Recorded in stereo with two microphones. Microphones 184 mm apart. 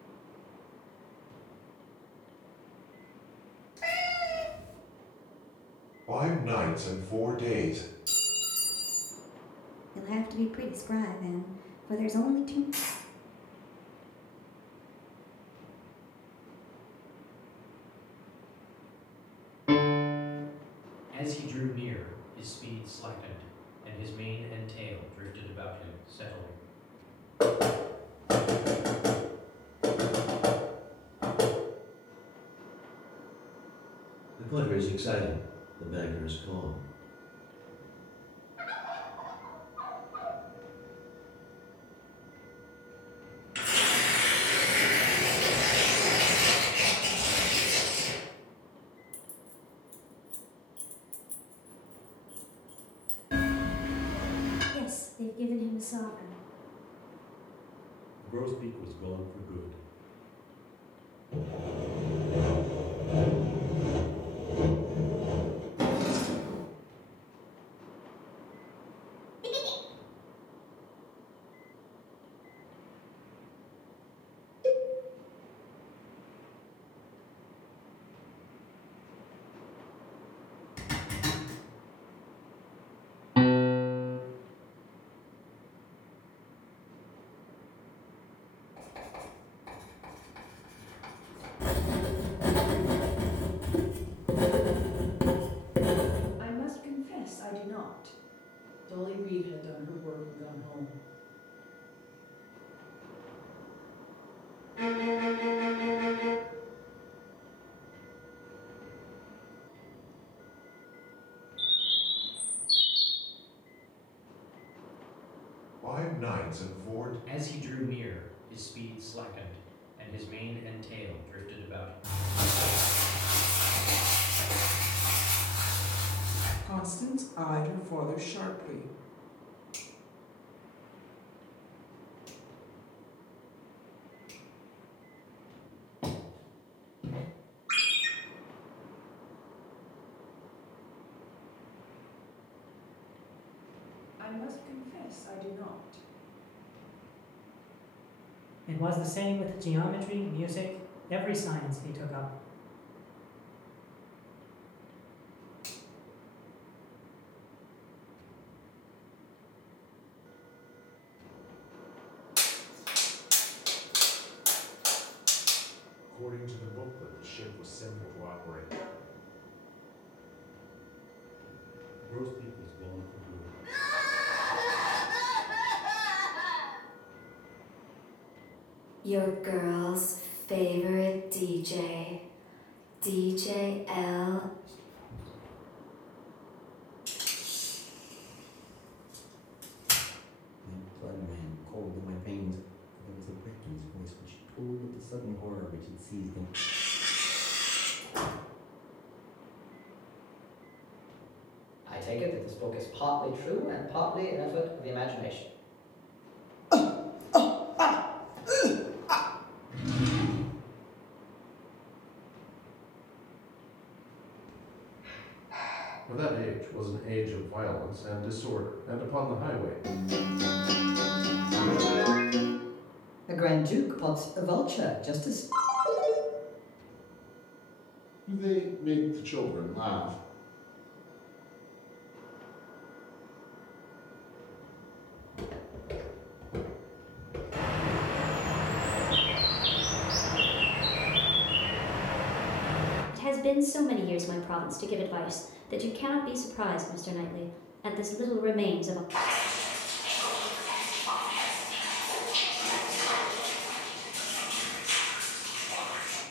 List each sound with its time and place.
3.8 s a cat meowing: 25° left (ahead or behind), 1.5 m
6.1 s a man speaking: 35° right (ahead or behind), 1.5 m
8.1 s a clink: 25° right (ahead or behind), 1.0 m
9.9 s a woman speaking: 60° left (ahead or behind), 0.5 m
12.7 s a dropped coin: 20° left (ahead or behind), 1.0 m
19.7 s a piano: 15° right (ahead or behind), 1.0 m
21.1 s a man speaking: 30° left (ahead or behind), 1.2 m
27.4 s knocking: 25° left (ahead or behind), 0.9 m
34.4 s a man speaking: 70° right (ahead or behind), 1.2 m
38.6 s a bird: 30° left (ahead or behind), 1.6 m
43.5 s tearing paper: 85° right, 1.4 m
49.1 s keys jangling: 35° left (ahead or behind), 0.7 m
53.3 s a bell: 60° right (ahead or behind), 0.8 m
54.7 s a woman speaking: 55° left (ahead or behind), 0.8 m
58.2 s a man speaking: 60° left (ahead or behind), 0.7 m
61.3 s sawing: 25° right (ahead or behind), 2.0 m
65.8 s a drawer: 20° right (ahead or behind), 0.7 m
69.4 s a giggle: 10° left (ahead or behind), 0.7 m
74.6 s a cowbell: 25° right (ahead or behind), 1.8 m
80.8 s a zipper: 50° left (ahead or behind), 1.0 m
83.4 s a piano: 30° right (ahead or behind), 0.6 m
88.8 s writing: 25° right (ahead or behind), 1.7 m
91.6 s writing: 15° left (ahead or behind), 0.5 m
96.4 s a woman speaking: 35° left (ahead or behind), 0.6 m
98.9 s a woman speaking: 20° right (ahead or behind), 1.1 m
104.8 s a violin: 75° left (ahead or behind), 0.7 m
111.6 s a bird: 30° left (ahead or behind), 0.7 m
115.8 s a man speaking: 35° left (ahead or behind), 0.9 m
117.3 s a man speaking: 70° right (ahead or behind), 1.0 m
122.0 s crumpling: 30° right (ahead or behind), 0.9 m
126.7 s a woman speaking: 70° left (ahead or behind), 0.8 m
129.7 s a finger snap: 25° right (ahead or behind), 1.5 m
136.0 s footsteps: 10° left (ahead or behind), 1.8 m; by 137.3 s 10° right (ahead or behind), 2 m
137.7 s a ringtone: 40° right (ahead or behind), 1.0 m
144.2 s a woman speaking: 60° left (ahead or behind), 1.1 m
148.7 s a man speaking: 60° left (ahead or behind), 0.8 m
155.6 s a finger snap: 15° left (ahead or behind), 1.2 m
162.4 s a pop: 25° right (ahead or behind), 1.7 m
166.1 s a man speaking: centre (ahead or behind), 1.2 m
168.7 s a snare drum: 50° left (ahead or behind), 0.9 m
172.0 s a man speaking: 70° right (ahead or behind), 0.8 m
173.6 s crying: 5° left (ahead or behind), 1.6 m
179.0 s a woman speaking: 30° left (ahead or behind), 1.2 m
184.6 s whispering: 80° right, 0.6 m
187.1 s tape being pulled: 15° left (ahead or behind), 1.8 m
190.7 s a man speaking: 55° left (ahead or behind), 1.0 m
196.5 s cutlery clinking: 10° left (ahead or behind), 0.6 m
198.0 s a splash: 50° right (ahead or behind), 1.1 m
201.9 s a man speaking: 40° left (ahead or behind), 1.7 m
206.7 s a shout: 20° left (ahead or behind), 0.6 m
209.7 s a drawer: 20° right (ahead or behind), 0.8 m
214.5 s breathing: 75° left (ahead or behind), 0.6 m
216.1 s a man speaking: 70° right (ahead or behind), 0.9 m
219.8 s a guitar: 50° left (ahead or behind), 0.8 m
221.5 s a piano: 10° left (ahead or behind), 0.9 m
223.3 s a man speaking: 55° left (ahead or behind), 0.7 m
225.5 s a ringtone: centre (ahead or behind), 0.5 m
228.3 s a man speaking: 40° left (ahead or behind), 0.9 m
235.2 s footsteps: 15° left (ahead or behind), 1.6 m; by 238.2 s 15° right (ahead or behind), 2.0 m
237.5 s a bird: 50° right (ahead or behind), 0.7 m
243.1 s a woman speaking: 35° left (ahead or behind), 0.6 m
249.1 s dripping: 40° left (ahead or behind), 0.8 m